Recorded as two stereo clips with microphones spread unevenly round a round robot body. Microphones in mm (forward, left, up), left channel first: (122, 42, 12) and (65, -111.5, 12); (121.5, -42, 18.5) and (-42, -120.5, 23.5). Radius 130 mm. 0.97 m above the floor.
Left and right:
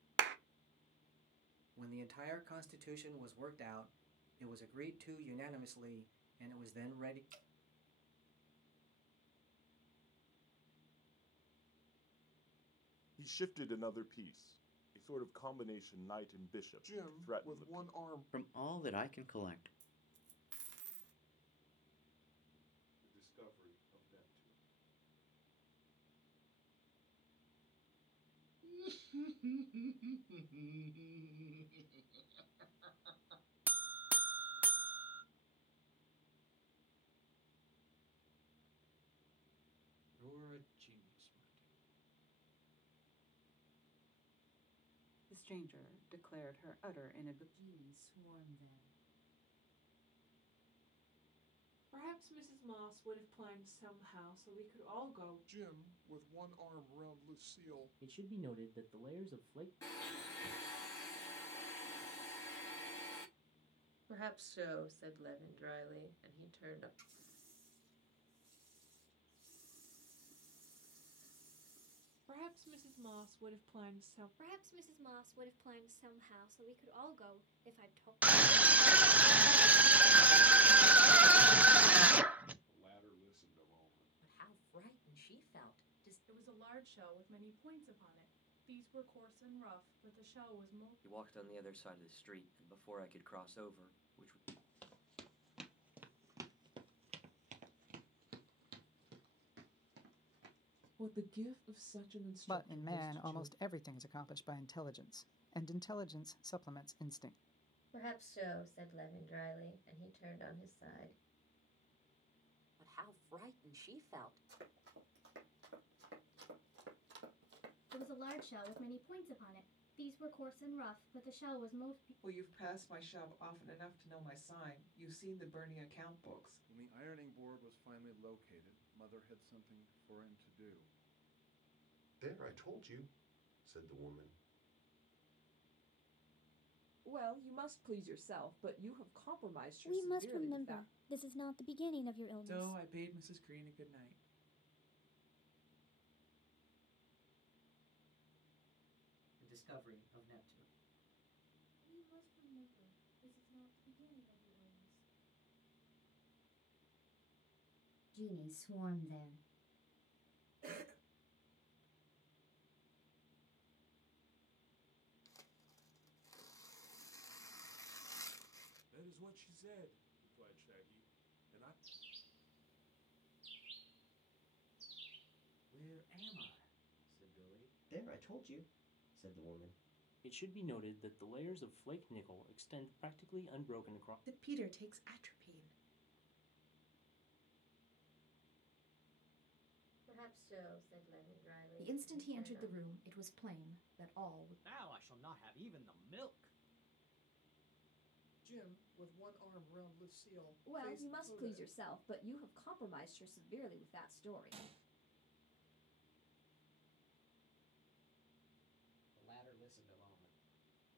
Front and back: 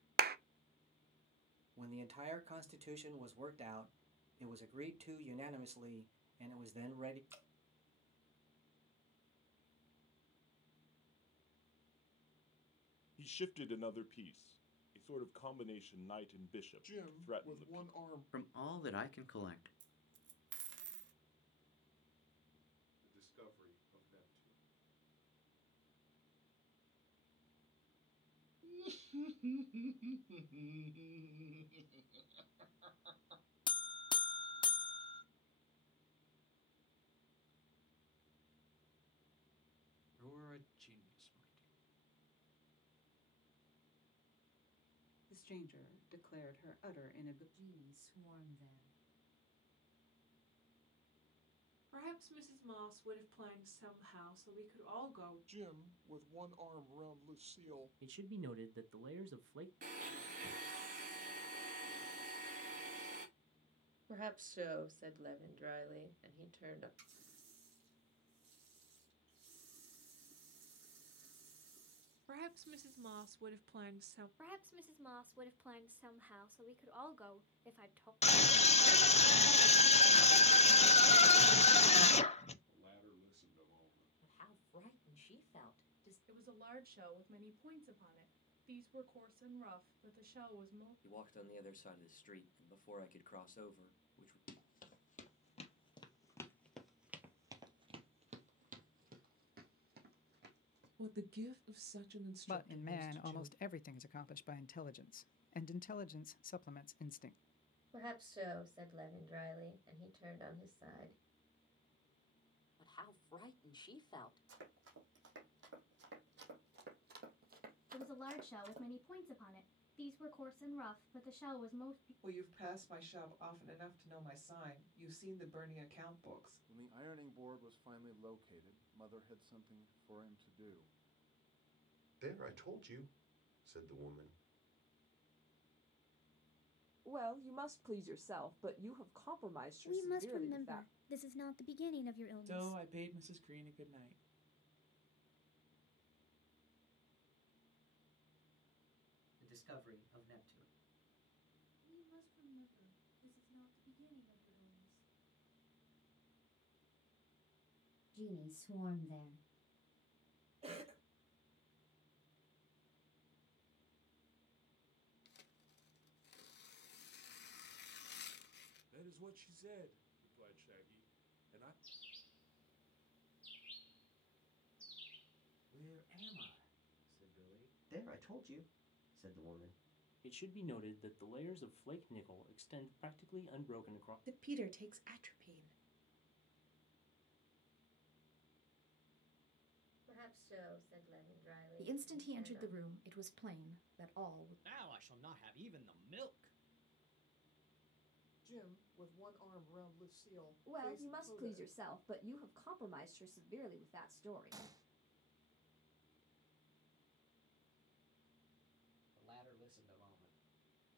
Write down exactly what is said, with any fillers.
When the entire Constitution was worked out, it was agreed to unanimously, and it was then ready. He shifted another piece, a sort of combination knight and bishop, Jim, to with one people. arm. From all that I can collect. The discovery of Neptune. You're a genius, Marty. The stranger declared her utter inability. Bees swarm then. Perhaps Missus Moss would have planned somehow so we could all go. Jim, with one arm around Lucille. It should be noted that the layers of flake... Perhaps so, said Levin dryly, and he turned up. Perhaps Missus Moss would have planned some... Perhaps Missus Moss would have planned somehow so we could all go if I'd talked... The latter listened a moment. How frightened she felt. Just, it was a large shell with many points upon it. These were coarse and rough, but the shell was more... He walked on the other side of the street, and before I could cross over, which would... What the gift of such an instructor... But in man, almost everything is accomplished by intelligence, and intelligence supplements instinct. Perhaps so, said Levin dryly, and he turned on his side. But how frightened she felt. It was a large shell with many points upon it. These were coarse and rough, but the shell was most... Well, you've passed my shop often enough to know my sign. You've seen the burning account books. When the ironing board was finally located, Mother had something for him to do. There, I told you, said the woman. Well, you must please yourself, but you have compromised her severely. We must remember, this is not the beginning of your illness. So I bade Missus Green a good night. The discovery of Neptune. We must remember, this is not the beginning of your illness. Genies swarm there. That is what she said, replied Shaggy. And I... Where am I? Said Billy. There, I told you, said the woman. It should be noted that the layers of flake nickel extend practically unbroken across... That Peter takes atropine. Perhaps so, said Levin dryly. The instant he entered the room, it was plain that all would... Now I shall not have even the milk. Jim, with one arm around Lucille... Well, you must please yourself, but you have compromised her severely with that story. The latter listened a moment.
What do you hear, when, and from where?
0.2 s a clap: 120° right, 0.7 m
1.8 s a man speaking: 100° right, 1.5 m
7.3 s dripping: 75° right, 1.3 m
13.2 s a man speaking: 15° left, 0.6 m
16.8 s a woman speaking: straight ahead, 1.3 m
18.3 s a man speaking: 30° left, 0.9 m
19.8 s a dropped coin: 140° right, 0.9 m
23.0 s a man speaking: 175° left, 2.5 m
28.6 s laughter: 100° right, 1.9 m
33.7 s a buzzer: 35° right, 0.6 m
40.2 s a man speaking: 60° right, 2.5 m
45.3 s a woman speaking: 10° right, 1.9 m
47.5 s a woman speaking: 140° right, 3 m
51.9 s a woman speaking: straight behind, 2 m
55.5 s a woman speaking: 100° right, 1.0 m
58.0 s a man speaking: straight behind, 0.6 m
59.8 s a blender: 145° left, 1.0 m
64.1 s a woman speaking: 110° right, 1.6 m
67.0 s a running tap: 170° right, 3 m
72.3 s a woman speaking: 170° right, 0.5 m
74.4 s a woman speaking: 75° right, 1.6 m
78.2 s a scream: 30° right, 1.2 m
82.7 s a man speaking: 160° left, 2.5 m
84.2 s a woman speaking: 80° left, 1.0 m
86.3 s a woman speaking: 120° right, 1.8 m
91.0 s a man speaking: 15° right, 1.5 m
94.5 s running footsteps: 5° right, 2 m; by 100.9 s 135° right, 3 m
101.0 s a woman speaking: straight behind, 1.3 m
102.5 s a man speaking: 5° left, 0.5 m
107.9 s a woman speaking: 130° left, 1.9 m
112.8 s a woman speaking: 40° right, 1.9 m
114.5 s running footsteps: 160° right, 3.5 m; by 118.9 s 100° right, 2.5 m
117.9 s a woman speaking: 110° left, 1.5 m
122.2 s a woman speaking: 140° left, 2.5 m
126.7 s a man speaking: 90° right, 1.3 m
132.2 s a man speaking: 130° right, 2.5 m
137.1 s a woman speaking: 80° right, 0.8 m
139.8 s a woman speaking: 10° left, 0.5 m
142.5 s a woman speaking: 105° right, 1.4 m
149.4 s a man speaking: 155° right, 3.5 m
151.8 s a woman speaking: straight behind, 3.5 m
158.1 s a woman speaking: 90° left, 1.2 m
160.6 s a cough: 100° right, 1.2 m
165.2 s tearing paper: 5° right, 0.8 m
168.9 s a man speaking: 130° right, 1.3 m
171.8 s a bird: 60° right, 2.0 m
175.7 s a man speaking: 140° left, 3 m
177.9 s a man speaking: 130° left, 2 m
180.2 s a man speaking: 55° left, 1.0 m
184.3 s a woman speaking: 115° right, 1.6 m
190.1 s a woman speaking: 175° left, 3.5 m
191.8 s a woman speaking: 140° right, 1.4 m
194.7 s a man speaking: 175° left, 0.7 m
198.4 s a woman speaking: 95° left, 1.1 m
200.7 s a woman speaking: 130° left, 0.7 m
204.5 s a gunshot: 95° right, 0.7 m
209.2 s a man speaking: 135° left, 2 m